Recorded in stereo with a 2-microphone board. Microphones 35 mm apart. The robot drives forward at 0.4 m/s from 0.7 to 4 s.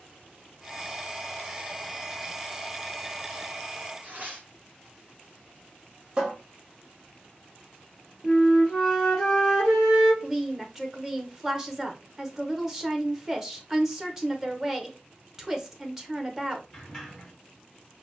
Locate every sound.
4.0 s tearing paper: 45° right (ahead or behind), 1.5 m
6.2 s a cupboard door: 20° right (ahead or behind), 1.4 m
8.2 s a flute: 15° left (ahead or behind), 1.7 m
10.2 s a woman speaking: 15° right (ahead or behind), 1.0 m
16.7 s a sliding door: 10° left (ahead or behind), 2.5 m